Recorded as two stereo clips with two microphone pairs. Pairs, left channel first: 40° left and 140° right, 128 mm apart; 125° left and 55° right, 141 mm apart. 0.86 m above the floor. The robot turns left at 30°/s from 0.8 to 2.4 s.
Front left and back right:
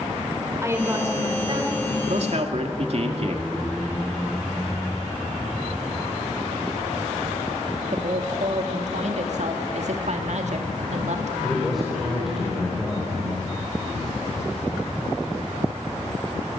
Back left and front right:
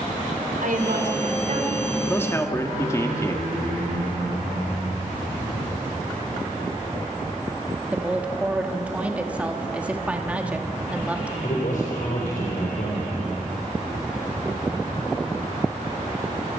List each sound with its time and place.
0.6 s a woman speaking: 70° right, 3.5 m; by 1.8 s 100° right, 3.5 m
2.1 s a man speaking: 160° right, 2.0 m; by 3.5 s 170° right, 2.0 m
7.9 s a woman speaking: 135° right, 1.8 m
11.4 s a man speaking: 130° left, 4 m